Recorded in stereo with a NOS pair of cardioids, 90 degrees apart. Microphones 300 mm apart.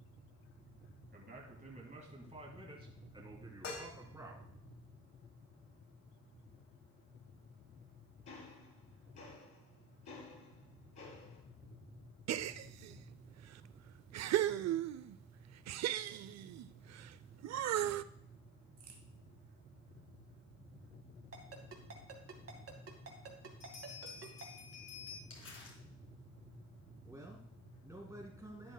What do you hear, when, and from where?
1.1 s a man speaking: 35° right, 2 m; by 4.5 s 10° right, 3.5 m
3.6 s dishes clattering: 70° left, 2.5 m
8.2 s ticking: 55° left, 5 m
12.3 s a gasp: 60° right, 0.5 m
18.8 s a crack: 60° right, 2 m
21.3 s a ringtone: 50° right, 3 m
23.6 s a bell: 60° left, 6 m
25.3 s crumpling: 45° left, 4.5 m
27.1 s a man speaking: 10° right, 2.5 m